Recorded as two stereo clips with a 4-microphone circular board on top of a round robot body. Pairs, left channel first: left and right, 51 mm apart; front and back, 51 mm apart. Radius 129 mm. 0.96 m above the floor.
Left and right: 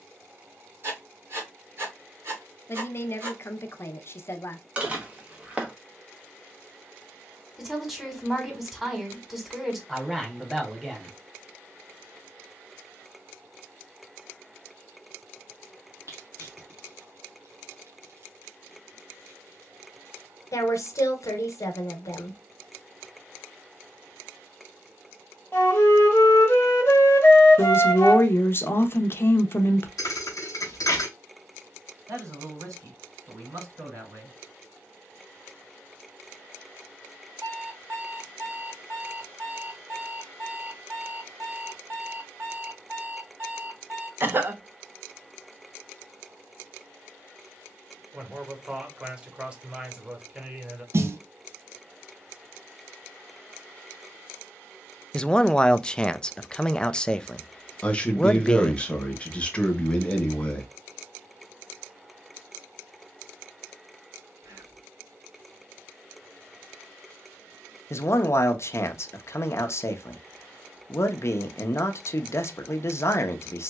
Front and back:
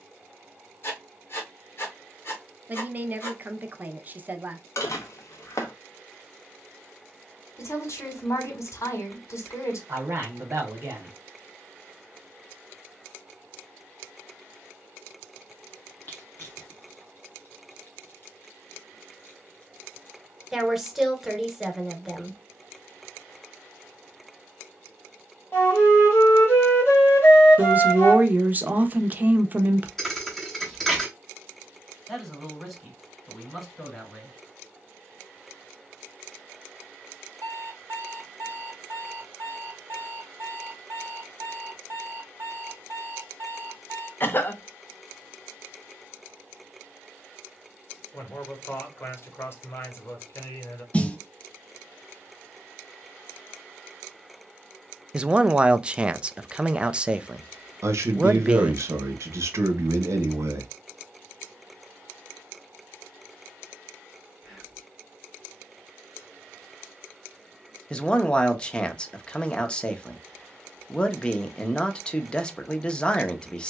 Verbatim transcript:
But he may never come to claim it, she said, laughing. To tell the truth, Margaret was tired, discouraged. I rang the bell again. There were still thirty-seven of them. Those warriors often came from imp- That is a little risky, but we must go that way. One horrible thought glanced across the minds of both Kennedy and the... His one wild chance of coming out safely I should be very be... sorry to disturb you in any way. His one wild chance of coming out safely would be in not too desperately desiring to be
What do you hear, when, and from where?
0.8 s writing: 45° right, 1.4 m
2.7 s a woman speaking: 125° left, 0.6 m
4.8 s dishes clattering: 25° right, 0.9 m
7.6 s a woman speaking: 5° right, 1.7 m
9.9 s a man speaking: 175° right, 1.4 m
16.1 s crushing: 55° right, 0.7 m
20.5 s a woman speaking: 95° left, 1.1 m
25.5 s a flute: 40° left, 0.8 m
27.6 s a woman speaking: 125° left, 0.8 m
30.0 s a thud: 90° left, 0.8 m
32.1 s a man speaking: 90° right, 2.5 m
37.4 s an alarm clock: 140° right, 1.9 m
44.2 s a cough: 45° right, 0.9 m
48.1 s a man speaking: 25° right, 1.6 m
50.9 s a snare drum: 65° right, 0.8 m
55.1 s a man speaking: 140° left, 0.5 m
57.8 s a man speaking: 155° left, 0.9 m
64.4 s whispering: 90° right, 2 m
67.9 s a man speaking: 70° left, 0.8 m